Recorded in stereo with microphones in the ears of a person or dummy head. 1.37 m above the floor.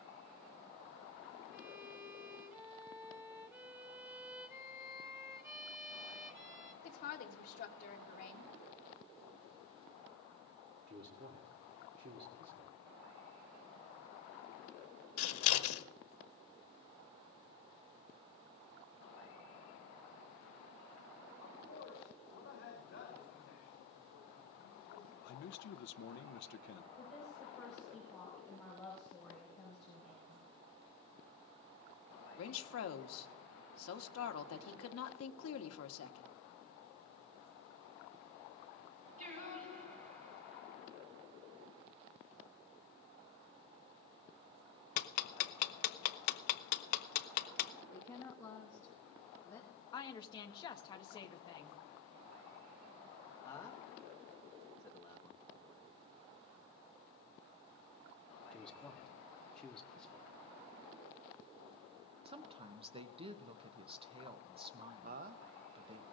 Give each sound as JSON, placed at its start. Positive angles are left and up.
{"t": 1.5, "sound": "a violin", "side_deg": -15, "distance_m": 1.1}
{"t": 6.8, "sound": "a woman speaking", "side_deg": 55, "distance_m": 2.0}
{"t": 10.9, "sound": "a man speaking", "side_deg": -45, "distance_m": 1.3}
{"t": 15.2, "sound": "scissors", "side_deg": 80, "distance_m": 1.4}
{"t": 21.4, "sound": "a man speaking", "side_deg": 65, "distance_m": 6.5}
{"t": 25.2, "sound": "a man speaking", "side_deg": 65, "distance_m": 0.6}
{"t": 27.0, "sound": "a woman speaking", "side_deg": 0, "distance_m": 5.0}
{"t": 32.4, "sound": "a woman speaking", "side_deg": 80, "distance_m": 1.2}
{"t": 39.2, "sound": "singing", "side_deg": -40, "distance_m": 4.5}
{"t": 45.0, "sound": "ticking", "side_deg": 55, "distance_m": 0.7}
{"t": 47.9, "sound": "a woman speaking", "side_deg": 20, "distance_m": 1.3}
{"t": 49.9, "sound": "a woman speaking", "side_deg": 25, "distance_m": 1.3}
{"t": 53.4, "sound": "a man speaking", "side_deg": 20, "distance_m": 1.3}
{"t": 58.5, "sound": "a man speaking", "side_deg": 5, "distance_m": 1.1}
{"t": 62.2, "sound": "a woman speaking", "side_deg": -25, "distance_m": 0.7}
{"t": 65.0, "sound": "a man speaking", "side_deg": -50, "distance_m": 0.6}